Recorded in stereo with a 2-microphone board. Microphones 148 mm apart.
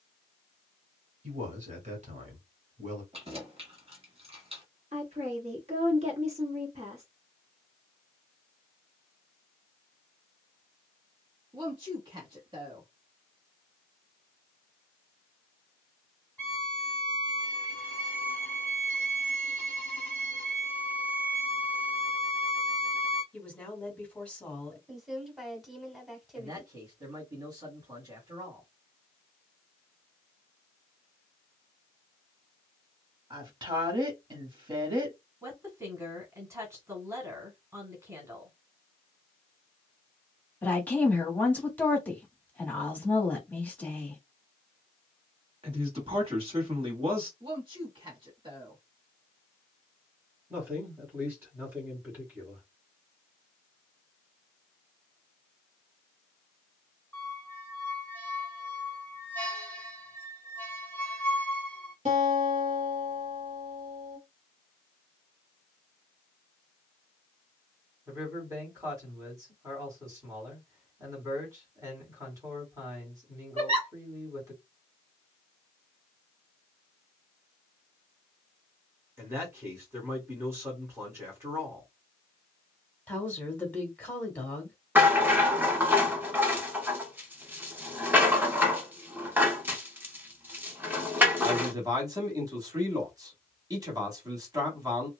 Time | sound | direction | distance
1.2 | a man speaking | 50° right (ahead or behind) | 1.7 m
3.1 | keys jangling | 40° right (ahead or behind) | 1.0 m
4.9 | a woman speaking | 45° right (ahead or behind) | 1.4 m
11.5 | a woman speaking | 30° right (ahead or behind) | 1.1 m
16.4 | a violin | 15° left (ahead or behind) | 1.1 m
23.3 | a woman speaking | 10° left (ahead or behind) | 1.3 m
24.9 | a woman speaking | centre (ahead or behind) | 1.1 m
26.4 | a man speaking | 25° right (ahead or behind) | 1.8 m
33.3 | a woman speaking | 30° right (ahead or behind) | 1.4 m
35.4 | a woman speaking | 15° right (ahead or behind) | 1.3 m
40.6 | a woman speaking | 10° left (ahead or behind) | 1.2 m
45.6 | a man speaking | 35° right (ahead or behind) | 1.6 m
47.4 | a woman speaking | 35° right (ahead or behind) | 1.7 m
50.5 | a man speaking | 10° right (ahead or behind) | 1.6 m
57.1 | a squeak | 10° left (ahead or behind) | 0.9 m
62.0 | a guitar | 45° right (ahead or behind) | 1.6 m
68.1 | a man speaking | 20° right (ahead or behind) | 1.7 m
73.6 | a giggle | 40° right (ahead or behind) | 0.9 m
79.2 | a man speaking | 15° right (ahead or behind) | 1.5 m
83.1 | a woman speaking | 10° left (ahead or behind) | 1.0 m
85.0 | a rattle | 10° right (ahead or behind) | 0.7 m
91.4 | a man speaking | 25° right (ahead or behind) | 1.0 m